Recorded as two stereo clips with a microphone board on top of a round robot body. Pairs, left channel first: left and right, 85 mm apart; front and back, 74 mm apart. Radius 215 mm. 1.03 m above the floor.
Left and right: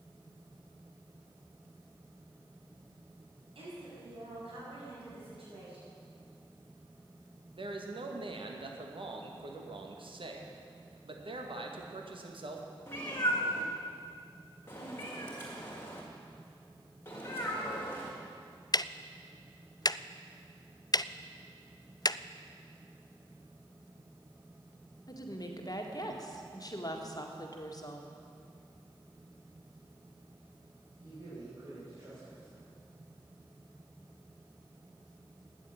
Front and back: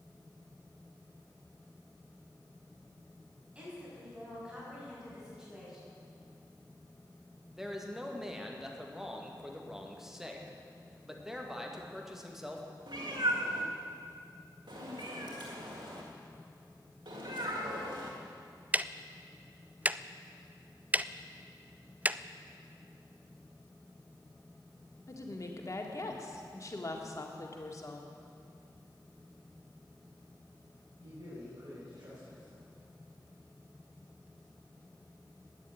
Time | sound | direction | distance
3.5 | a woman speaking | 105° right | 7 m
7.5 | a man speaking | 95° right | 2 m
12.9 | a cat meowing | 155° left | 1.6 m
18.7 | ticking | 115° left | 0.5 m
25.1 | a woman speaking | 45° left | 1.9 m
31.0 | a man speaking | 145° right | 5 m